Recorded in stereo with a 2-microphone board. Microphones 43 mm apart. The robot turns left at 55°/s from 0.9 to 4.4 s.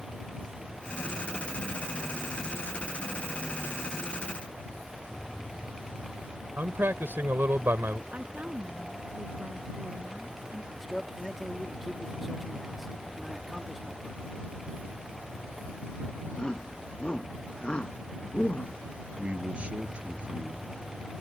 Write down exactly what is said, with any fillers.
I'm practicing a little by my... I found them. Stroke anything you can keep you from searching gas. And I accomplished my purpose. We will search with you.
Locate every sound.
6.6 s a man speaking: 60° right (ahead or behind)
8.1 s a woman speaking: 40° right (ahead or behind)
10.7 s a man speaking: centre (ahead or behind)
16.4 s a shout: 30° left (ahead or behind)
19.2 s a man speaking: 30° right (ahead or behind)